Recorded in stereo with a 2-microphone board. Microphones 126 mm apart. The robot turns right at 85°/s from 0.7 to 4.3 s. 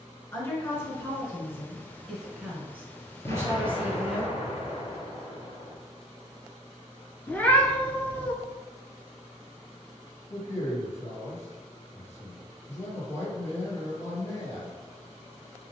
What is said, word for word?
Under cosmopolitanism, if it comes, you shall receive no Look here, Charles. Is that a white man or am I mad?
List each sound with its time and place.
0.3 s a woman speaking: 15° left (ahead or behind), 1.1 m; by 4.2 s centre (ahead or behind), 1.1 m
3.2 s an explosion: 20° left, 0.8 m; by 5.8 s 110° left, 0.8 m
7.3 s a cat meowing: 15° left (ahead or behind), 0.5 m
10.3 s a man speaking: 20° left (ahead or behind), 1.9 m